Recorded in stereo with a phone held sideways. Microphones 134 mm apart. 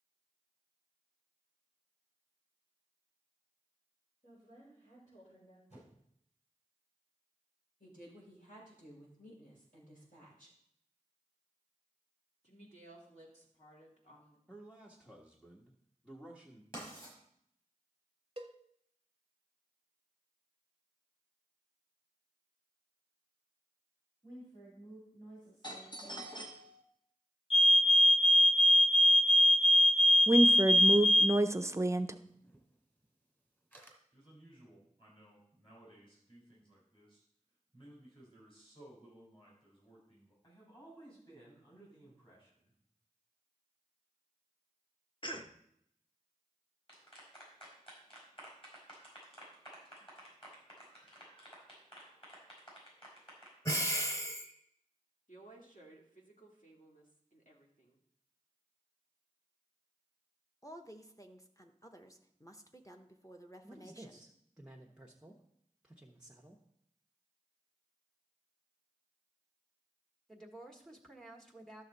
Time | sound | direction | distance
4.2 | a woman speaking | 65° left (ahead or behind) | 4.5 m
5.7 | a whoosh | 55° left (ahead or behind) | 4 m
7.8 | a woman speaking | 80° left | 5 m
12.4 | a woman speaking | 50° left (ahead or behind) | 2.5 m
14.5 | a man speaking | 10° left (ahead or behind) | 1.2 m
16.7 | writing | 30° left (ahead or behind) | 6 m
18.4 | a cowbell | 45° right (ahead or behind) | 0.8 m
24.2 | a woman speaking | 35° left (ahead or behind) | 3 m
25.6 | a doorbell | 30° left (ahead or behind) | 1.2 m
27.5 | a fire alarm | 45° left (ahead or behind) | 1.5 m
30.3 | a woman speaking | 20° right (ahead or behind) | 0.5 m
32.2 | a camera shutter | 15° left (ahead or behind) | 1.7 m
34.1 | a man speaking | 40° left (ahead or behind) | 4 m
40.4 | a man speaking | 40° left (ahead or behind) | 7 m
45.2 | a cough | 40° left (ahead or behind) | 0.8 m
46.9 | a clap | 40° left (ahead or behind) | 4 m
53.6 | breathing | 25° left (ahead or behind) | 1.3 m
55.3 | a woman speaking | 75° left (ahead or behind) | 1.9 m
60.6 | a woman speaking | 25° left (ahead or behind) | 0.9 m
63.6 | a man speaking | 5° right (ahead or behind) | 1.0 m
70.3 | a woman speaking | 5° left (ahead or behind) | 1.4 m